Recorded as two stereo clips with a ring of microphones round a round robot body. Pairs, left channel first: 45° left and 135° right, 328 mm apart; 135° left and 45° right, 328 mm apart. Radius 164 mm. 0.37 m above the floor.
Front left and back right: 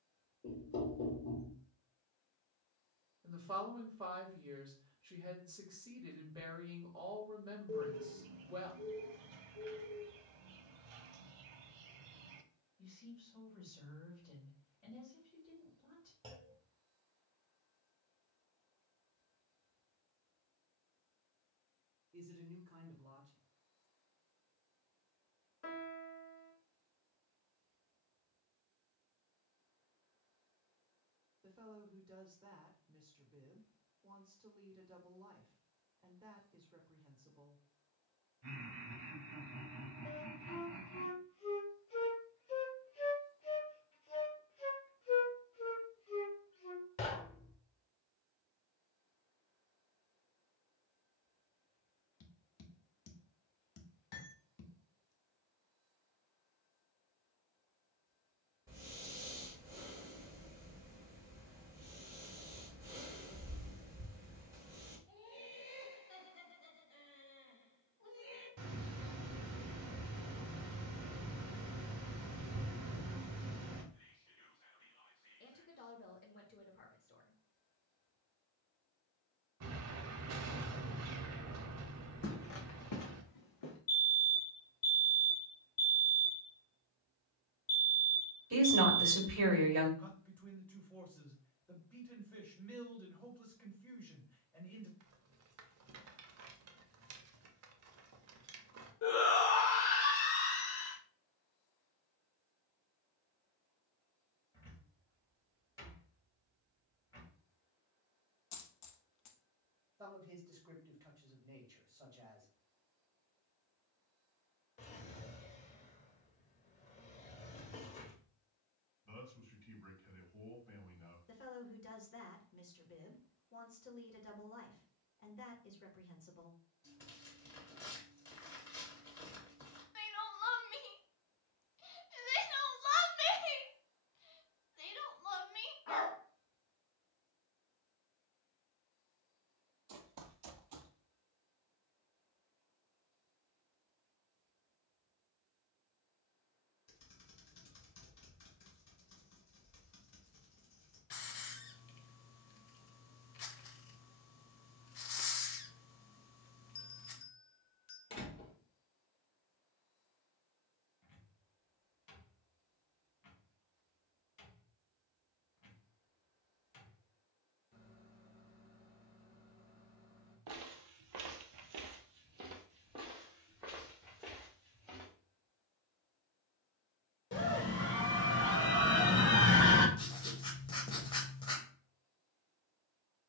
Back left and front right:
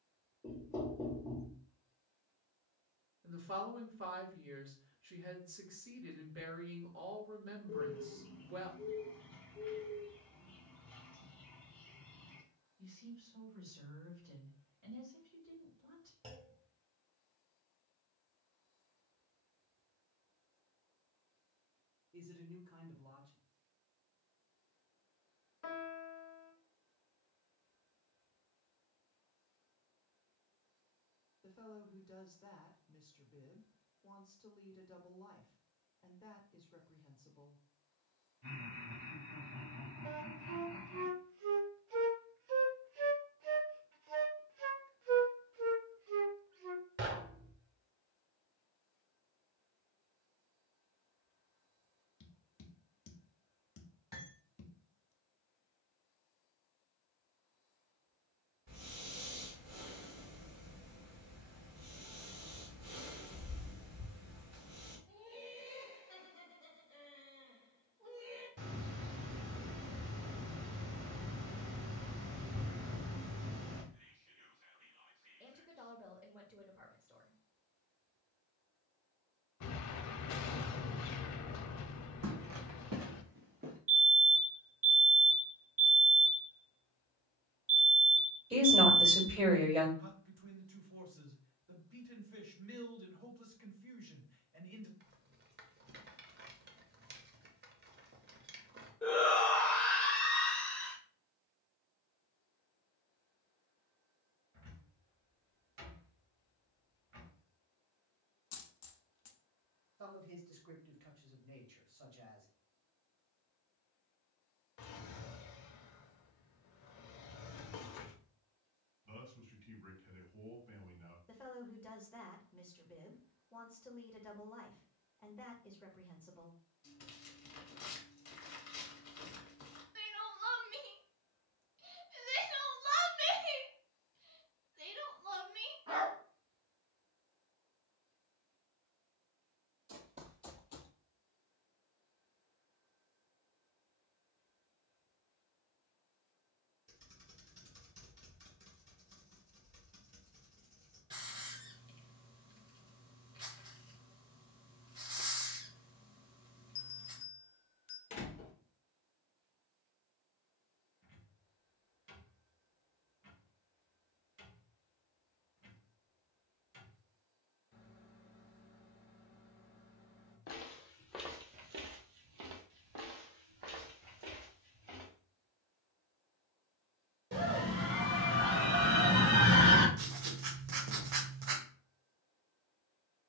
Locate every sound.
0.4 s knocking: 60° left, 1.0 m
3.2 s a woman speaking: 65° right, 1.3 m
7.7 s a bird: 140° right, 0.5 m
12.8 s a woman speaking: 20° right, 2.5 m
16.2 s a clunk: 85° right, 0.7 m
22.1 s a man speaking: 100° right, 0.9 m
25.6 s a piano: 95° left, 0.8 m
31.4 s a woman speaking: straight behind, 1.0 m
38.4 s laughter: 100° right, 1.6 m
40.0 s a flute: 25° right, 0.5 m
47.0 s knocking: 15° right, 0.6 m
52.2 s tapping: 80° left, 1.0 m
54.1 s cutlery clinking: 35° left, 1.9 m
58.7 s breathing: 55° right, 1.7 m
65.1 s laughter: 10° left, 2.5 m
68.6 s a hiss: 100° right, 1.3 m
73.9 s whispering: 10° right, 1.1 m
75.4 s a woman speaking: 35° left, 1.0 m
79.6 s an explosion: straight behind, 0.5 m
82.2 s footsteps: 10° right, 1.2 m; by 83.8 s 20° left, 1.6 m
83.9 s a fire alarm: straight ahead, 2.5 m
88.5 s a woman speaking: 110° right, 1.7 m
90.0 s a man speaking: 40° right, 1.7 m
95.0 s a rattle: 100° right, 0.6 m
99.0 s a shout: 50° left, 1.0 m
104.5 s a cupboard door: 35° right, 2.5 m
108.5 s a dropped coin: 85° left, 0.8 m
110.0 s a man speaking: 55° right, 1.8 m
114.8 s a drawer: 110° left, 0.6 m
119.0 s a man speaking: 35° right, 2.5 m
121.3 s a woman speaking: 55° left, 1.1 m
126.8 s tearing paper: 125° left, 1.2 m
129.9 s crying: 20° left, 0.7 m
135.9 s a dog barking: 30° left, 1.4 m
139.9 s running footsteps: 95° right, 0.8 m; by 140.9 s 175° left, 0.7 m
146.9 s typing on a keyboard: 25° left, 2.0 m
151.1 s a hiss: 30° left, 0.8 m
156.8 s a bell: 95° left, 0.6 m
158.1 s a door slam: 95° left, 1.0 m
161.0 s a cupboard door: 10° left, 1.5 m
167.7 s a microwave: 95° left, 1.2 m
170.5 s footsteps: 165° right, 0.8 m; by 175.1 s 40° right, 2 m
177.3 s a scream: straight ahead, 1.3 m
180.0 s writing: 30° right, 0.7 m